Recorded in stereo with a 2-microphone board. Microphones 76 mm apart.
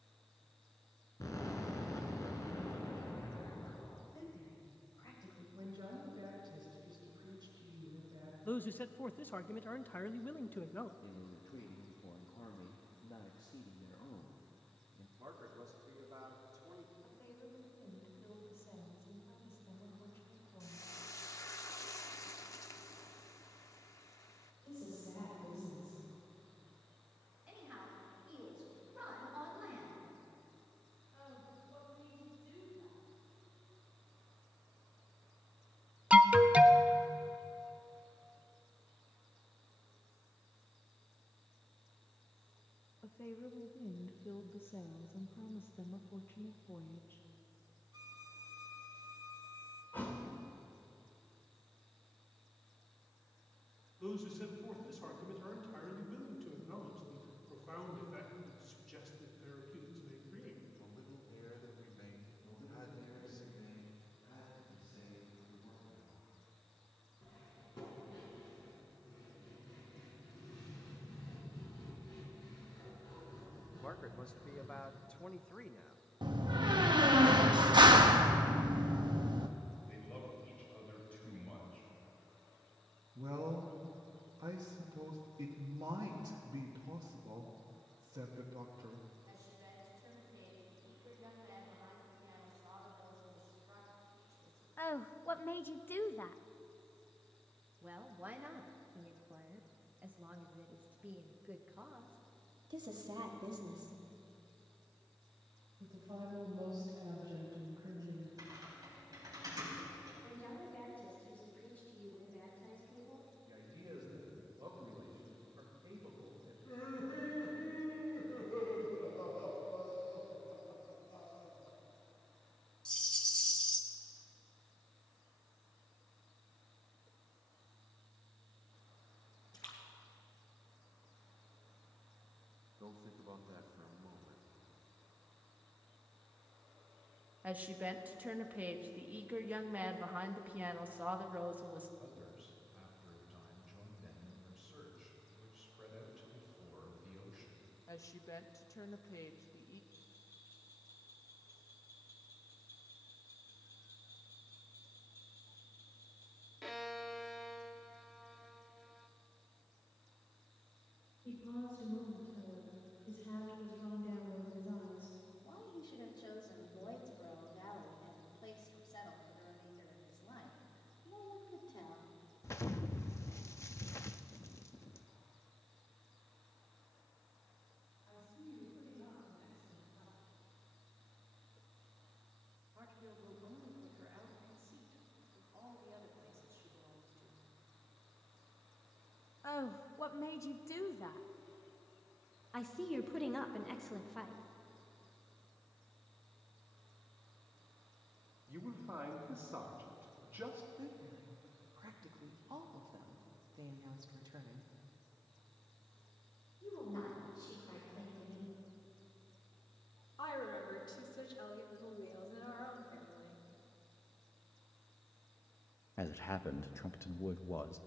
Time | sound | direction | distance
1.2 | an explosion | 45° left (ahead or behind) | 2 m
4.1 | a woman speaking | 55° left (ahead or behind) | 4 m
5.5 | a woman speaking | 80° right | 5 m
8.4 | a man speaking | 25° left (ahead or behind) | 0.6 m
11.0 | a man speaking | 65° left (ahead or behind) | 1.0 m
15.2 | a man speaking | 50° right (ahead or behind) | 2.5 m
17.0 | a woman speaking | 35° left (ahead or behind) | 3 m
20.6 | frying | 45° left (ahead or behind) | 0.6 m
24.6 | a woman speaking | 55° left (ahead or behind) | 5.5 m
27.5 | a woman speaking | 15° right (ahead or behind) | 6.5 m
31.1 | a woman speaking | 35° left (ahead or behind) | 5.5 m
36.1 | an alarm | 15° right (ahead or behind) | 0.6 m
43.0 | a woman speaking | 30° left (ahead or behind) | 0.8 m
47.9 | a violin | 60° right (ahead or behind) | 1.7 m
49.9 | a thud | 25° left (ahead or behind) | 1.8 m
54.0 | a man speaking | 5° left (ahead or behind) | 3 m
60.8 | a man speaking | 70° left (ahead or behind) | 2.5 m
62.4 | a man speaking | 80° left | 7.5 m
67.2 | cutlery clinking | 75° left (ahead or behind) | 6 m
73.8 | a man speaking | 15° left (ahead or behind) | 0.6 m
76.2 | a door slam | 80° right | 0.8 m
79.9 | a man speaking | 20° left (ahead or behind) | 4 m
83.2 | a man speaking | 70° right (ahead or behind) | 1.3 m
89.2 | a woman speaking | 45° right (ahead or behind) | 6 m
94.8 | a woman speaking | 30° left (ahead or behind) | 0.5 m
97.8 | a woman speaking | 20° right (ahead or behind) | 1.0 m
102.7 | a woman speaking | 70° right (ahead or behind) | 1.7 m
105.8 | a woman speaking | 60° right (ahead or behind) | 3.5 m
108.4 | typing on a keyboard | 50° right (ahead or behind) | 5 m
110.2 | a woman speaking | 20° left (ahead or behind) | 7 m
113.5 | a man speaking | 60° right (ahead or behind) | 4.5 m
116.6 | laughter | 85° left | 6.5 m
122.8 | a rattle | 15° left (ahead or behind) | 1.3 m
129.5 | a splash | 55° left (ahead or behind) | 3 m
132.8 | a man speaking | 55° right (ahead or behind) | 1.3 m
137.4 | a woman speaking | 20° right (ahead or behind) | 1.1 m
142.0 | a man speaking | 5° right (ahead or behind) | 3.5 m
147.9 | a woman speaking | 45° left (ahead or behind) | 0.8 m
149.9 | a bell | 35° right (ahead or behind) | 4.5 m
156.6 | a violin | centre (ahead or behind) | 0.6 m
161.2 | a woman speaking | 45° left (ahead or behind) | 4 m
165.4 | a woman speaking | 75° left (ahead or behind) | 2.5 m
172.4 | an explosion | 35° left (ahead or behind) | 0.5 m
178.1 | a woman speaking | 55° left (ahead or behind) | 5.5 m
182.8 | a woman speaking | 35° right (ahead or behind) | 3 m
189.4 | a woman speaking | 40° left (ahead or behind) | 0.7 m
192.5 | a woman speaking | 5° left (ahead or behind) | 0.9 m
198.5 | a man speaking | 30° right (ahead or behind) | 1.4 m
200.8 | a woman speaking | 65° right (ahead or behind) | 1.5 m
206.6 | a woman speaking | 60° left (ahead or behind) | 4 m
210.2 | a woman speaking | 80° left | 2 m
216.0 | a man speaking | 35° left (ahead or behind) | 0.6 m